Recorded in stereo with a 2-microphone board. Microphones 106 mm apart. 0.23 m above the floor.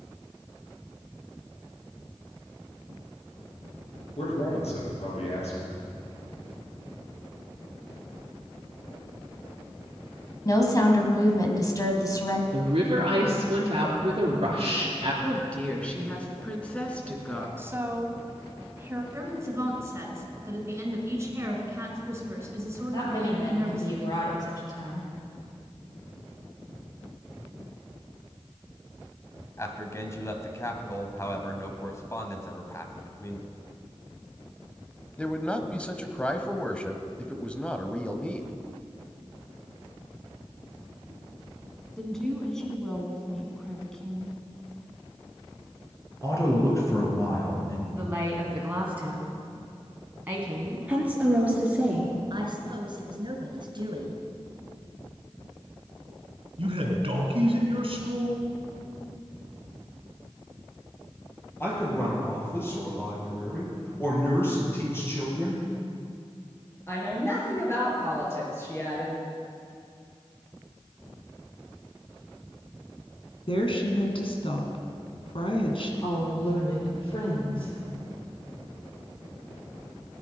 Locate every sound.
4.2 s a man speaking: 80° left, 4.5 m
10.4 s a woman speaking: 35° left (ahead or behind), 1.8 m
12.5 s a woman speaking: 55° right (ahead or behind), 3 m
15.2 s a woman speaking: 10° left (ahead or behind), 2.5 m
17.6 s a woman speaking: 20° right (ahead or behind), 1.6 m
19.1 s a woman speaking: 25° right (ahead or behind), 3 m
22.9 s a woman speaking: 40° left (ahead or behind), 6 m
29.6 s a man speaking: 25° left (ahead or behind), 1.4 m
35.2 s a man speaking: 10° left (ahead or behind), 0.9 m
42.0 s a woman speaking: 5° left (ahead or behind), 2.5 m
46.2 s a man speaking: 25° left (ahead or behind), 4 m
47.9 s a woman speaking: 20° right (ahead or behind), 1.7 m
50.9 s a woman speaking: 15° right (ahead or behind), 3.5 m
52.3 s a woman speaking: 50° right (ahead or behind), 2.5 m
56.6 s a man speaking: 60° right (ahead or behind), 3 m
61.6 s a man speaking: 20° left (ahead or behind), 5 m
66.9 s a woman speaking: 20° left (ahead or behind), 5 m
73.5 s a woman speaking: 60° left (ahead or behind), 2 m
76.0 s a woman speaking: 50° left (ahead or behind), 6 m